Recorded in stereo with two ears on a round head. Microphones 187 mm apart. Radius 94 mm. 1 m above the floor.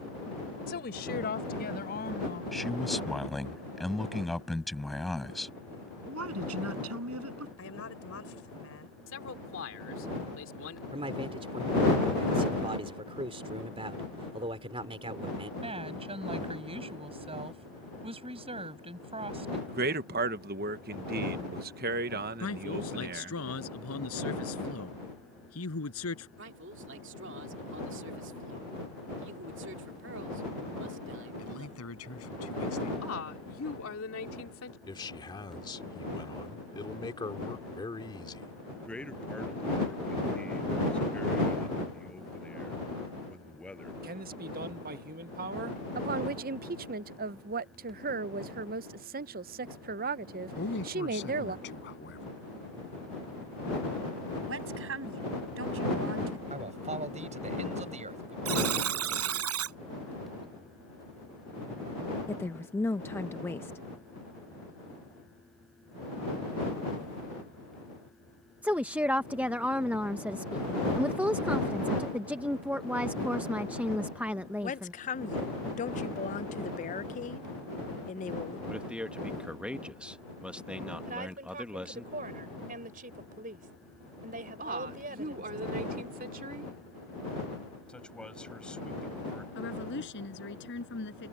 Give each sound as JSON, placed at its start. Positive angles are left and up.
{"t": 0.7, "sound": "a woman speaking", "side_deg": 50}
{"t": 2.5, "sound": "a man speaking", "side_deg": 0}
{"t": 6.1, "sound": "a woman speaking", "side_deg": -80}
{"t": 7.6, "sound": "a woman speaking", "side_deg": 75}
{"t": 9.1, "sound": "a man speaking", "side_deg": 70}
{"t": 10.9, "sound": "a man speaking", "side_deg": -30}
{"t": 15.6, "sound": "a woman speaking", "side_deg": -30}
{"t": 19.7, "sound": "a man speaking", "side_deg": -45}
{"t": 22.4, "sound": "a man speaking", "side_deg": 75}
{"t": 26.4, "sound": "a man speaking", "side_deg": -60}
{"t": 31.4, "sound": "a man speaking", "side_deg": 85}
{"t": 33.0, "sound": "a woman speaking", "side_deg": 70}
{"t": 34.9, "sound": "a man speaking", "side_deg": 20}
{"t": 38.8, "sound": "a man speaking", "side_deg": 5}
{"t": 44.0, "sound": "a man speaking", "side_deg": -45}
{"t": 46.0, "sound": "a woman speaking", "side_deg": -45}
{"t": 50.6, "sound": "a man speaking", "side_deg": 60}
{"t": 54.5, "sound": "a woman speaking", "side_deg": -70}
{"t": 56.5, "sound": "a man speaking", "side_deg": -35}
{"t": 58.5, "sound": "a buzzer", "side_deg": -85}
{"t": 62.3, "sound": "a woman speaking", "side_deg": 10}
{"t": 68.6, "sound": "a woman speaking", "side_deg": -5}
{"t": 74.6, "sound": "a woman speaking", "side_deg": 35}
{"t": 78.7, "sound": "a man speaking", "side_deg": -5}
{"t": 81.0, "sound": "a woman speaking", "side_deg": -40}
{"t": 84.6, "sound": "a woman speaking", "side_deg": -40}
{"t": 87.9, "sound": "a man speaking", "side_deg": 5}
{"t": 89.5, "sound": "a woman speaking", "side_deg": 60}